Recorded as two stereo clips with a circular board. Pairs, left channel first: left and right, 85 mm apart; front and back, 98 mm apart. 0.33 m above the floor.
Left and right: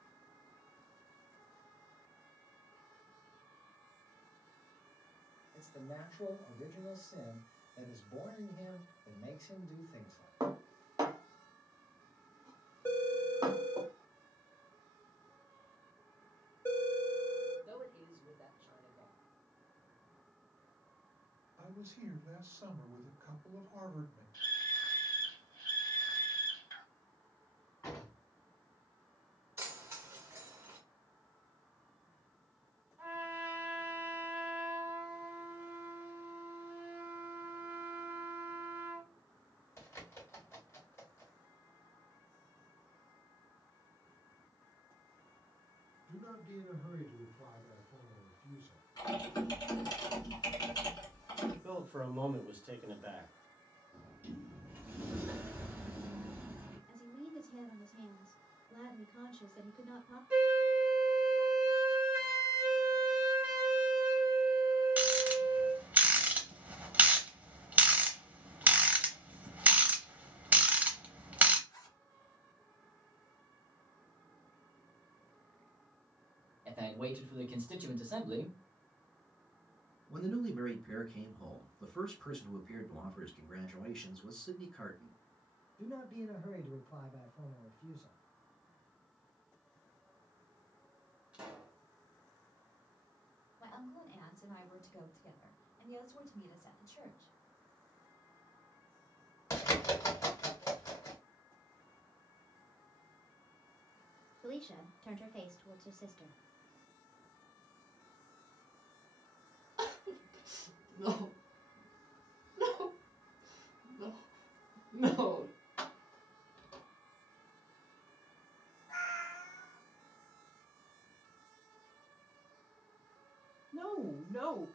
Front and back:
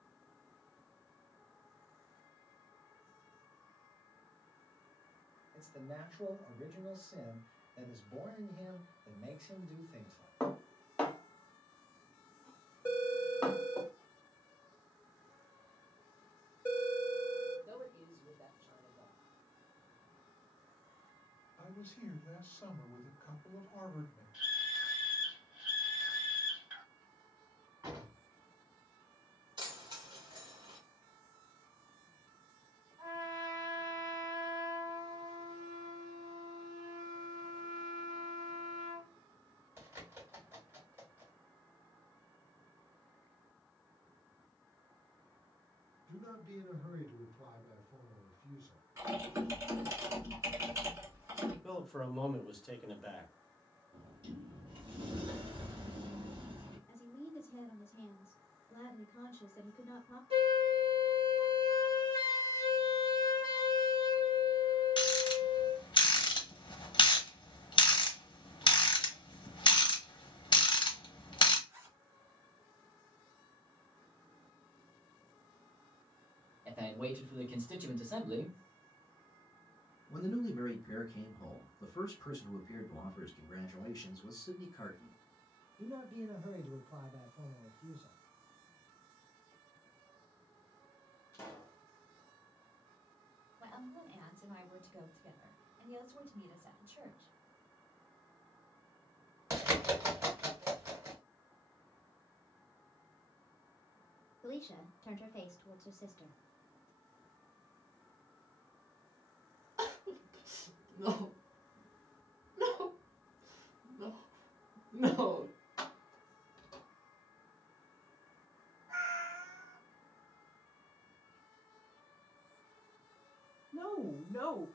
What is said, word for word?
It's the natural, original sin that is born in him that makes him do things like that. So it is with that China doll. I was here last summer with a couple of Harvard men. Do not be in a hurry to reply by a formal refusal. Philip for a moment was taken aback. As he leaned his head on his hands, gladly conscious that he could not possibly... If I had waited for the Constituent Assembly... When the newly married pair came home, the first person who appeared to offer his congratulations was Sidney Carton. Do not be in a hurry to reply by a formal refusal. My uncle and aunt and I were to go together, and the others were to meet us at the church. Felicia turned her face towards her sister. No. No. No. No. No, no.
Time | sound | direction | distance
5.5 | a man speaking | 100° left | 1.5 m
10.4 | dishes clattering | 75° right | 0.9 m
12.8 | a phone ringing | 55° left | 1.1 m
17.7 | a man speaking | 140° right | 0.9 m
21.6 | a man speaking | 60° right | 1.0 m
24.3 | a scream | 110° left | 1.6 m
27.8 | a drawer | 135° left | 1.5 m
29.6 | keys jangling | 145° right | 1.4 m
33.0 | a trumpet | 150° right | 1.9 m
39.8 | a bird | 125° left | 1.7 m
46.1 | a man speaking | 145° right | 1.9 m
49.0 | typing on a keyboard | 120° left | 1.1 m
51.6 | a man speaking | 85° right | 0.8 m
53.9 | a sliding door | 155° right | 1.0 m
56.9 | a woman speaking | 20° left | 0.9 m
60.3 | a flute | 160° right | 1.1 m
65.0 | a rattle | 25° right | 0.7 m
71.7 | a zipper | 120° left | 0.7 m
76.7 | a man speaking | 130° right | 1.2 m
80.1 | a man speaking | 10° left | 1.2 m
85.8 | a man speaking | 170° left | 1.5 m
91.3 | a pop | 25° right | 1.2 m
93.6 | a woman speaking | 120° left | 1.7 m
99.5 | a bird | 125° left | 1.5 m
104.4 | a woman speaking | 15° left | 0.9 m
109.8 | crying | 125° right | 0.9 m
115.8 | keys jangling | 30° left | 0.9 m
118.9 | a cat meowing | 125° left | 1.6 m
123.7 | a woman speaking | straight ahead | 0.9 m